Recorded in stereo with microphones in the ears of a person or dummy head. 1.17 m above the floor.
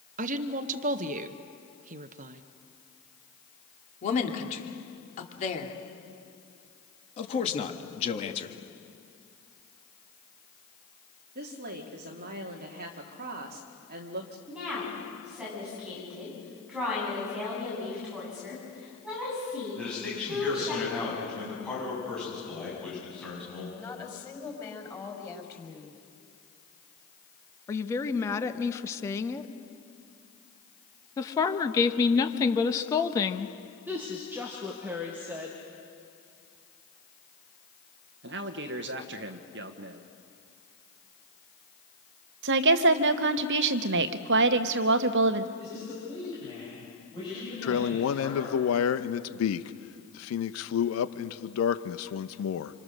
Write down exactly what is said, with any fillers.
I didn't want to bother you, he replied. Woman country, up there. Of course not, Joe answered. This lake is a mile and a half across and looks... Now, said Miss Katy, drawing an azalea leaf towards her, let us see. The distinction here pointed out between the part of a person's life which concerns home. Not a single man all the afternoon. Are you very mad at me for saying it? The farmer gave me nothing but a scolding. This is just what Perry said. An alligator is after him, yelled Ned. So I guess I've no contribution to make to quieting Sir Walter Bullivant. Trailing one end of the wire in its beak, the phoenix flew up into the darkness once more.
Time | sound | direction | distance
0.2 | a woman speaking | 45° right (ahead or behind) | 0.9 m
4.0 | a woman speaking | 40° left (ahead or behind) | 2.5 m
7.2 | a man speaking | 35° left (ahead or behind) | 1.7 m
11.3 | a woman speaking | 55° right (ahead or behind) | 2.0 m
14.5 | a woman speaking | 5° right (ahead or behind) | 9.5 m
19.8 | a man speaking | 5° left (ahead or behind) | 9.5 m
23.8 | a woman speaking | 20° left (ahead or behind) | 5 m
27.7 | a woman speaking | 15° left (ahead or behind) | 1.0 m
31.2 | a woman speaking | 20° left (ahead or behind) | 0.9 m
33.9 | a woman speaking | 10° right (ahead or behind) | 1.7 m
38.2 | a man speaking | 60° right (ahead or behind) | 1.2 m
42.4 | a woman speaking | 70° right (ahead or behind) | 1.1 m
45.6 | a man speaking | 30° left (ahead or behind) | 8 m
47.6 | a man speaking | 80° left | 0.9 m